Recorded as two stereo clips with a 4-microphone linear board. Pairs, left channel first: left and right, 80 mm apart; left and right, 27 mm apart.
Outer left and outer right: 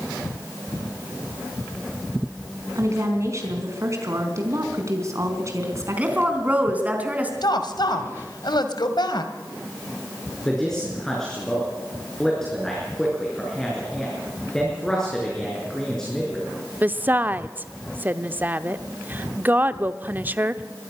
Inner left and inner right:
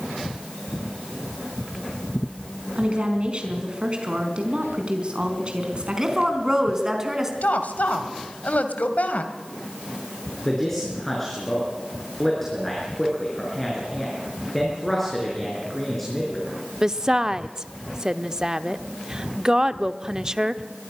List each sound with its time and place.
2.8 s a woman speaking: 40° right (ahead or behind), 4.5 m
6.0 s a woman speaking: 20° right (ahead or behind), 4 m
7.4 s a woman speaking: 65° left (ahead or behind), 2 m
10.4 s a man speaking: 5° left (ahead or behind), 5.5 m
16.8 s a woman speaking: 25° right (ahead or behind), 0.8 m